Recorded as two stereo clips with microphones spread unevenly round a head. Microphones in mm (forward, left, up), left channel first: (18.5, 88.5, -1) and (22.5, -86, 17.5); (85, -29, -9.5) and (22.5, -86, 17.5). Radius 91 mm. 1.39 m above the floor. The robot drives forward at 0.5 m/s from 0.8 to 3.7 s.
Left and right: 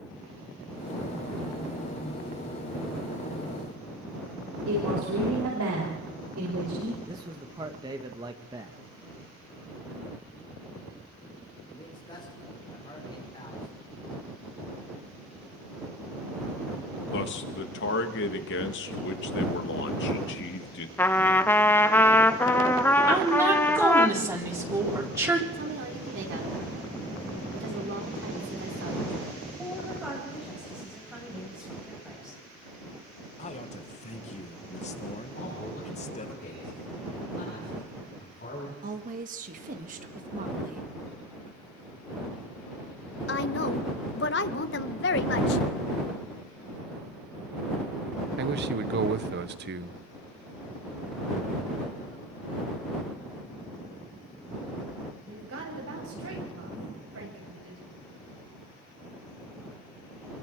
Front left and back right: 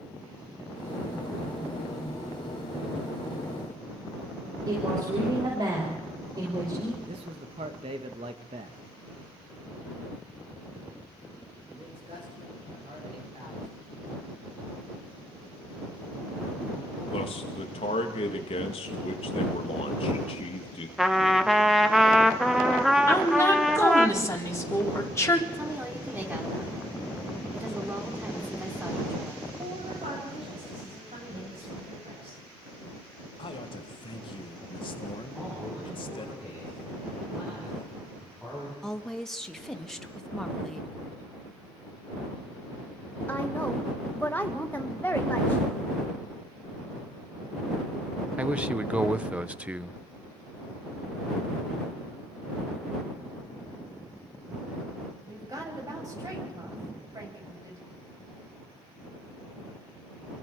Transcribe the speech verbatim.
It was reading a map in which he... This was the part David liked best. Thus, the target against which they were launched achieved it. I'm not going to Sunday school or church. Tell me all you can make out of that. It was a long time since I saw you. All of our Bible justice is coming in this one first. I ought to thank you, Miss Thorne, instead of... Always she finished with Marley. I know, but I want them very much. I wish he would go with those two. We've got it about straight, Mom, Frank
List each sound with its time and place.
4.7 s a woman speaking: 95° right, 6.5 m
7.0 s a man speaking: 160° right, 1.2 m
11.7 s a man speaking: 160° left, 5.5 m
17.1 s a man speaking: 70° left, 1.9 m
21.0 s a trumpet: 175° left, 0.8 m
23.1 s a woman speaking: 15° right, 4 m
25.5 s a woman speaking: 70° right, 4.5 m
29.6 s a woman speaking: 175° right, 9.5 m
33.4 s a man speaking: 40° left, 1.6 m
35.3 s a man speaking: 140° left, 8.5 m
38.8 s a woman speaking: 45° right, 1.7 m
43.3 s a woman speaking: 125° left, 1.0 m
48.4 s a man speaking: 60° right, 0.9 m
55.3 s a woman speaking: 90° right, 9.5 m